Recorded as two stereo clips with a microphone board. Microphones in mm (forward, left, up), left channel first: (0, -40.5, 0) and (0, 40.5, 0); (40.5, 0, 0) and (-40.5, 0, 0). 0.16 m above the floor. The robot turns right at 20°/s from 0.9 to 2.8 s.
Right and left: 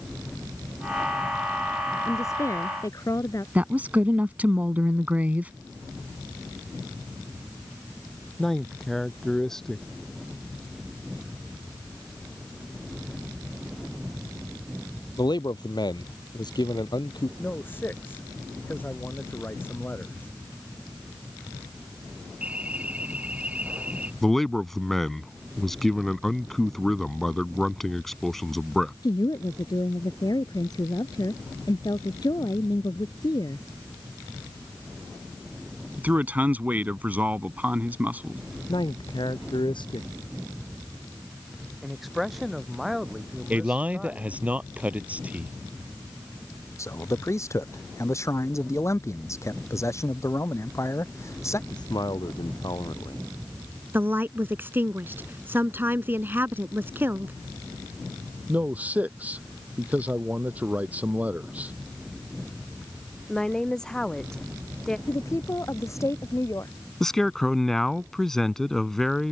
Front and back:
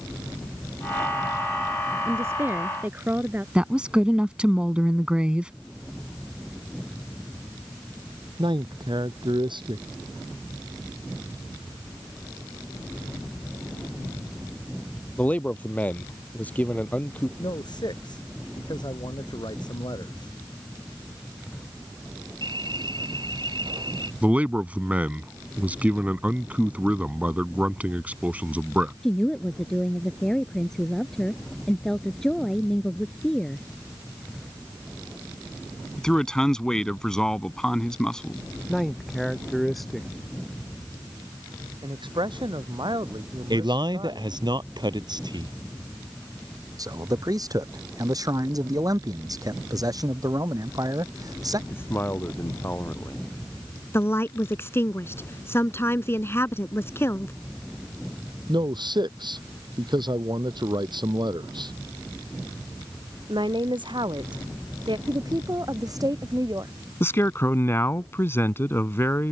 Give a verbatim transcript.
In despair, they crawled about. That was good enough to molder in the grave. Ninth characteristic. The labor of the men was given an uncouth... No, six, because I wanted to write some letters. The labor of the men was given an uncouth rhythm by their grunting expulsions of breath. She knew it was the doing of the fairy prince who loved her, and felt a joy mingled with fear. He threw a ton's weight of resolve upon his muscles. Ninth characteristic. An expression of mildly humorous... A lie that has not cut its teeth. So the priesthood and the shrines of the Olympians kept possession of the Roman Empire. He smiled intolerantly. The light was extinguished. Sometimes the inhabitant was killed. No, six, because I wanted to write some letters. My name is Howard. To the people of the state of New York. The Scarecrow now presented a very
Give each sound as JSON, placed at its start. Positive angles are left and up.
{"t": 2.0, "sound": "a woman speaking", "azimuth_deg": -135}
{"t": 3.5, "sound": "a woman speaking", "azimuth_deg": 125}
{"t": 8.4, "sound": "a man speaking", "azimuth_deg": -175}
{"t": 15.2, "sound": "a man speaking", "azimuth_deg": -70}
{"t": 17.4, "sound": "a man speaking", "azimuth_deg": -25}
{"t": 22.4, "sound": "an alarm", "azimuth_deg": 165}
{"t": 24.2, "sound": "a man speaking", "azimuth_deg": -170}
{"t": 29.0, "sound": "a woman speaking", "azimuth_deg": -85}
{"t": 36.0, "sound": "a man speaking", "azimuth_deg": 70}
{"t": 38.7, "sound": "a man speaking", "azimuth_deg": -90}
{"t": 41.8, "sound": "a man speaking", "azimuth_deg": 180}
{"t": 43.5, "sound": "a man speaking", "azimuth_deg": 160}
{"t": 46.8, "sound": "a man speaking", "azimuth_deg": -140}
{"t": 51.7, "sound": "a man speaking", "azimuth_deg": -60}
{"t": 53.9, "sound": "a woman speaking", "azimuth_deg": 40}
{"t": 58.5, "sound": "a man speaking", "azimuth_deg": 160}
{"t": 63.3, "sound": "a woman speaking", "azimuth_deg": -170}
{"t": 65.1, "sound": "a woman speaking", "azimuth_deg": -140}
{"t": 67.0, "sound": "a man speaking", "azimuth_deg": -10}